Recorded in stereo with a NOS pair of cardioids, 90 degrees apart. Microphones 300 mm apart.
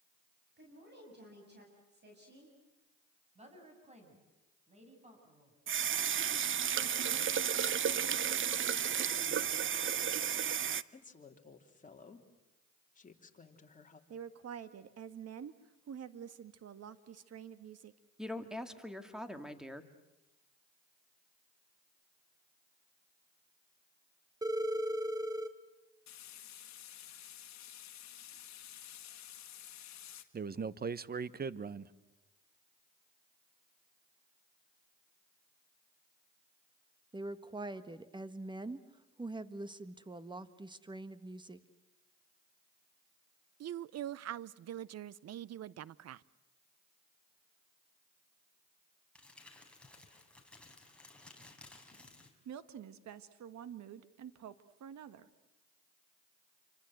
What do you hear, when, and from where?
0.6 s a woman speaking: 35° right, 7.5 m
3.4 s a woman speaking: 20° right, 7.5 m
5.7 s a running tap: 45° right, 0.7 m
10.9 s a woman speaking: 25° left, 3 m
14.1 s a woman speaking: 55° right, 1.6 m
18.2 s a woman speaking: straight ahead, 2.5 m
24.4 s a phone ringing: 10° right, 2 m
26.1 s frying: 65° left, 1.8 m
30.3 s a man speaking: 30° right, 1.0 m
37.1 s a woman speaking: 15° right, 1.5 m
43.6 s a woman speaking: 55° right, 0.7 m
49.1 s crumpling: 5° left, 4.5 m
52.5 s a woman speaking: 65° right, 1.6 m